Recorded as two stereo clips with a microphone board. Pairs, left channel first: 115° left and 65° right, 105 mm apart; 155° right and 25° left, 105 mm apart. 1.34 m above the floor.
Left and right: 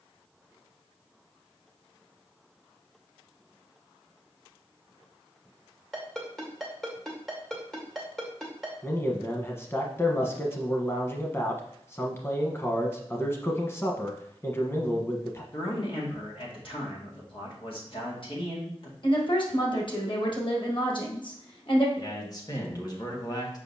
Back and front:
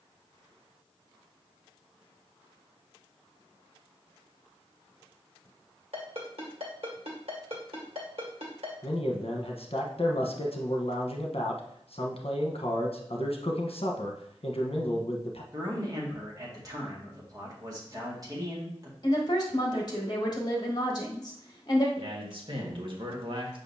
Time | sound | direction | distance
5.9 | a ringtone | 25° left | 2 m
8.8 | a man speaking | straight behind | 1.1 m
15.5 | a man speaking | 75° left | 2 m
19.0 | a woman speaking | 155° left | 1.5 m
22.0 | a man speaking | 60° left | 1.6 m